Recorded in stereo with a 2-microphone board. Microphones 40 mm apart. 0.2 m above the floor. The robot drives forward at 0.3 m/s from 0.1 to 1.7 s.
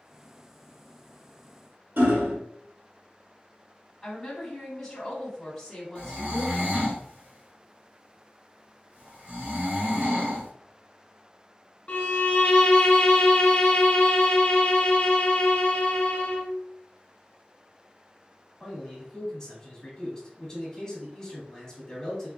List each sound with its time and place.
2.0 s hammering: 75° right (ahead or behind), 1.6 m
4.0 s a woman speaking: 5° left (ahead or behind), 1.5 m
6.0 s snoring: 40° right (ahead or behind), 1.3 m
11.9 s a violin: 35° left (ahead or behind), 0.8 m
18.6 s a man speaking: 15° left (ahead or behind), 1.5 m